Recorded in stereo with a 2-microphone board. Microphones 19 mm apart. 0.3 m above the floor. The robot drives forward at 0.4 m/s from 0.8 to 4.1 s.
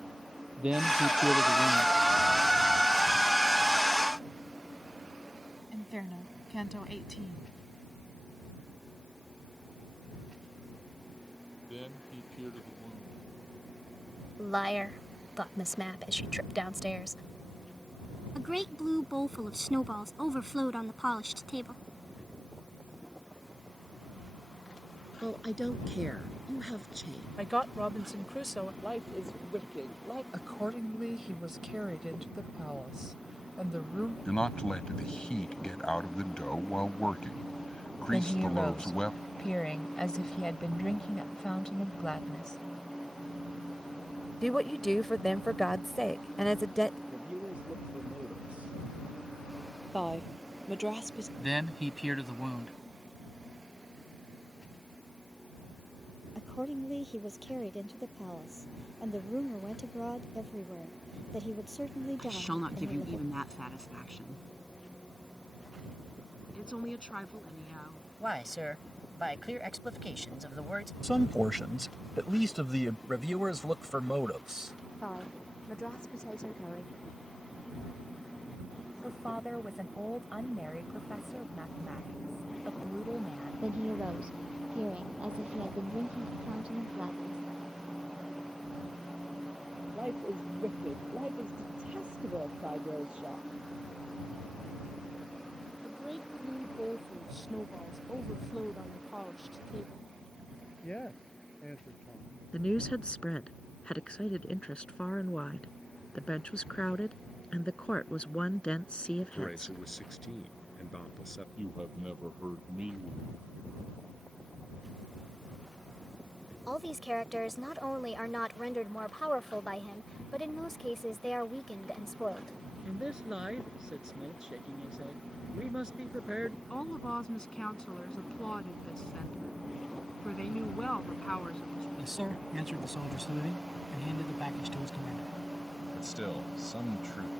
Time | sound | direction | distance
0.6 | a man speaking | 65° right (ahead or behind) | ?
5.7 | a woman speaking | 10° right (ahead or behind) | ?
11.6 | a man speaking | 20° right (ahead or behind) | ?
14.4 | a woman speaking | centre (ahead or behind) | ?
18.4 | a woman speaking | 5° left (ahead or behind) | ?
25.2 | a woman speaking | 35° left (ahead or behind) | ?
27.4 | a woman speaking | 5° left (ahead or behind) | ?
28.8 | a woman speaking | 35° left (ahead or behind) | ?
30.3 | a woman speaking | 30° right (ahead or behind) | ?
34.2 | a man speaking | 50° left (ahead or behind) | ?
38.1 | a woman speaking | 35° left (ahead or behind) | ?
44.4 | a woman speaking | 20° left (ahead or behind) | ?
47.1 | a man speaking | 80° right | ?
49.9 | a woman speaking | 15° right (ahead or behind) | ?
51.4 | a man speaking | 15° right (ahead or behind) | ?
56.4 | a woman speaking | 5° right (ahead or behind) | ?
62.2 | a woman speaking | 45° right (ahead or behind) | ?
66.5 | a woman speaking | 50° left (ahead or behind) | ?
68.2 | a man speaking | centre (ahead or behind) | ?
71.0 | a man speaking | 15° left (ahead or behind) | ?
73.1 | a man speaking | 35° right (ahead or behind) | ?
75.0 | a woman speaking | 45° left (ahead or behind) | ?
79.0 | a woman speaking | 15° right (ahead or behind) | ?
83.6 | a woman speaking | 75° right (ahead or behind) | ?
90.0 | a woman speaking | 65° right (ahead or behind) | ?
95.8 | a woman speaking | centre (ahead or behind) | ?
100.8 | a man speaking | 70° left (ahead or behind) | ?
102.5 | a woman speaking | 60° left (ahead or behind) | ?
109.3 | a man speaking | 10° left (ahead or behind) | ?
111.6 | a man speaking | 70° right (ahead or behind) | ?
116.7 | a woman speaking | 25° left (ahead or behind) | ?
122.8 | a man speaking | 35° right (ahead or behind) | ?
126.7 | a woman speaking | 35° left (ahead or behind) | ?
132.0 | a man speaking | 20° right (ahead or behind) | ?
135.9 | a man speaking | 40° left (ahead or behind) | ?